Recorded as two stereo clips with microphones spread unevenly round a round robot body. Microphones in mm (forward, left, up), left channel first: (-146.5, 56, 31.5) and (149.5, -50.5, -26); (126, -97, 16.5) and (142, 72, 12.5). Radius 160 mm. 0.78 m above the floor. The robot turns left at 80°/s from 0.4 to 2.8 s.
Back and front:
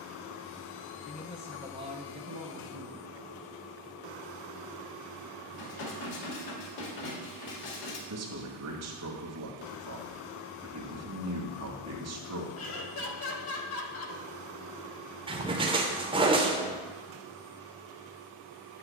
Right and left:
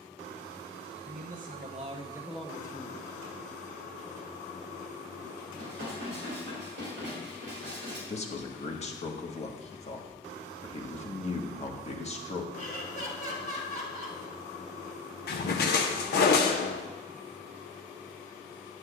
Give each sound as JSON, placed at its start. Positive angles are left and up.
{"t": 1.0, "sound": "a man speaking", "azimuth_deg": 100, "distance_m": 0.8}
{"t": 5.6, "sound": "dishes clattering", "azimuth_deg": 140, "distance_m": 1.9}
{"t": 8.1, "sound": "a man speaking", "azimuth_deg": -45, "distance_m": 1.3}
{"t": 12.6, "sound": "laughter", "azimuth_deg": -150, "distance_m": 1.2}
{"t": 15.3, "sound": "a splash", "azimuth_deg": -100, "distance_m": 0.6}